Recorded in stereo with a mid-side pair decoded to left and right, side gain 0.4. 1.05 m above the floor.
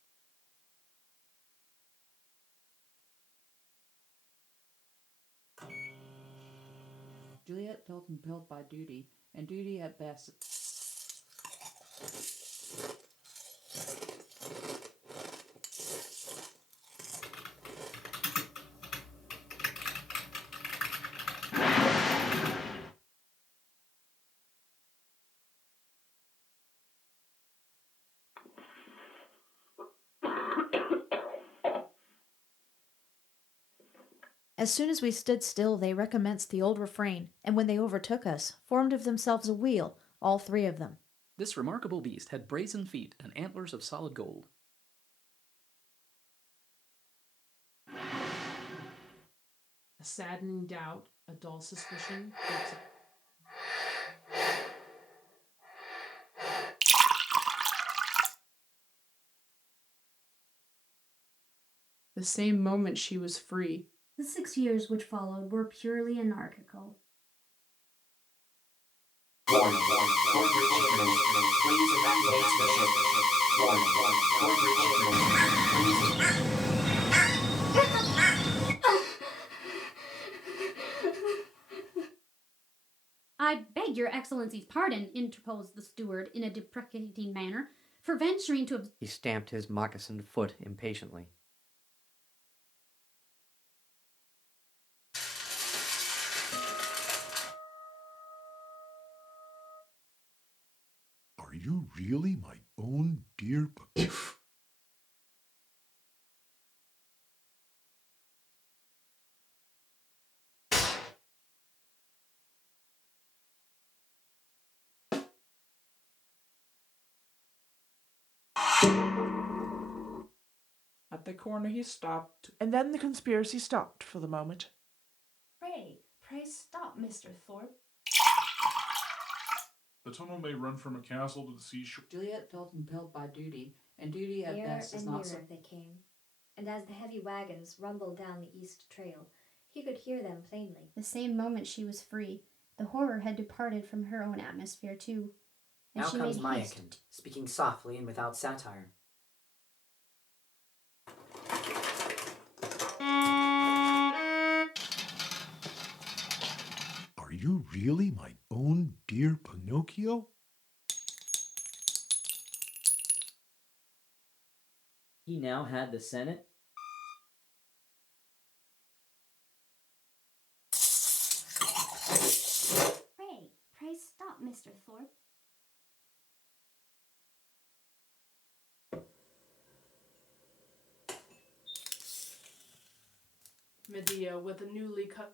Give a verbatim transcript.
Juliet felt impelled by duty, and duty at best. As soon as we stood still, they recommenced the old refrain, and when they overtook us, formed of themselves a wheel, all three of them. This remarkable beast had brazen feet and antlers of solid gold. A saddening doubt, a dull suspicion. The same moment she was free. The six years which followed were purely anarchical. Warning, warning, warning, please evacuate the ship. Warning, I beg your excellency's pardon, interposed the steward in a deprecating manner, for venturing to... He stamped his moccasined foot impatiently. Are you really my own dear... At the corner he stopped, and then the conspiracy stopped for the moment. Pray, pray stop, Mister Thorpe. The tunnel may run from a castle to the seashore. Juliet felt impelled by duty, and duty at best is not so... Nearer and nearer they came, and as the heavy wagons rumbled down the east trail, he could hear them plainly. The same moment she was free, the horror had departed from her own atmosphere too. And now she comes Mayakan, speaking softly and without satire. Are you really my own dear Pinocchio? He now had the Senate. Pray, pray stop, Mister Thorpe. Medea, with a newly cut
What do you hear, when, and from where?
5.6 s a microwave: 20° right, 2 m
7.5 s a woman speaking: 60° right, 0.7 m
10.4 s chewing: 20° right, 1.3 m
17.2 s typing on a keyboard: 60° left, 4 m
21.5 s a whoosh: 45° left, 1.0 m
28.4 s a cough: 45° left, 2.0 m
34.6 s a woman speaking: 60° left, 0.6 m
41.4 s a man speaking: 60° right, 0.6 m
47.9 s a whoosh: 10° right, 1.4 m
50.0 s a woman speaking: 30° left, 1.1 m
51.8 s breathing: 40° left, 2.5 m
56.8 s a splash: 40° right, 0.5 m
62.2 s a woman speaking: 5° left, 1.0 m
64.2 s a woman speaking: 20° right, 1.9 m
69.5 s an alarm: 65° left, 1.8 m
75.1 s a bird: 5° left, 1.1 m
77.7 s a gasp: 65° left, 1.8 m
83.4 s a woman speaking: 15° right, 0.9 m
89.0 s a man speaking: 5° right, 0.7 m
95.1 s dishes clattering: 55° left, 3 m
96.5 s a guitar: 70° left, 2.5 m
101.4 s a man speaking: 15° right, 0.6 m
104.0 s breathing: 10° right, 1.6 m
110.7 s a gunshot: 40° left, 3 m
115.1 s a snare drum: 30° left, 1.7 m
118.6 s dishes clattering: 25° left, 0.8 m
121.1 s a woman speaking: 20° left, 1.9 m
122.6 s a woman speaking: 60° right, 0.5 m
125.6 s a woman speaking: 45° left, 3 m
128.1 s a splash: 15° left, 2.5 m
130.1 s a man speaking: 35° left, 2.0 m
132.1 s a woman speaking: 55° left, 3 m
134.5 s a woman speaking: 70° left, 2.5 m
141.0 s a woman speaking: 60° right, 1.0 m
146.0 s a man speaking: 45° left, 2.5 m
151.1 s a drawer: 60° left, 1.3 m
153.0 s a violin: 45° left, 0.9 m
154.8 s dripping: 30° left, 0.6 m
157.2 s a man speaking: 20° left, 0.5 m
160.9 s a clink: 10° right, 0.6 m
165.3 s a man speaking: 60° left, 0.8 m
166.8 s a squeak: 65° left, 0.5 m
170.7 s chewing: 60° left, 3.5 m
173.2 s a woman speaking: 30° right, 1.5 m
178.9 s a crack: 25° left, 1.7 m
181.8 s tape being pulled: 20° left, 0.8 m
183.9 s a woman speaking: 55° left, 2.5 m